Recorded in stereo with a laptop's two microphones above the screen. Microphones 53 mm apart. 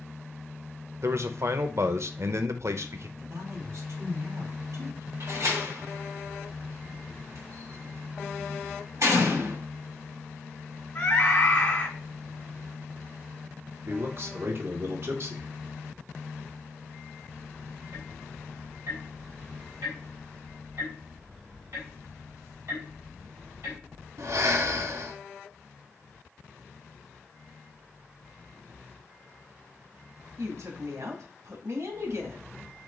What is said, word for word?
There was a final buzz, and then the place became The valley was too narrow, too He looks a regular little gypsy. You took me out, put me in again.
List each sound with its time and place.
1.0 s a man speaking: 60° right (ahead or behind), 0.6 m
3.2 s a man speaking: 65° right (ahead or behind), 3 m
5.2 s a door slam: 60° right (ahead or behind), 2.5 m
10.9 s a scream: 80° left, 2.5 m
13.9 s a man speaking: 45° right (ahead or behind), 1.3 m
17.9 s ticking: 55° right (ahead or behind), 3 m
24.2 s breathing: 65° right (ahead or behind), 2.5 m
30.4 s a woman speaking: 65° right (ahead or behind), 2 m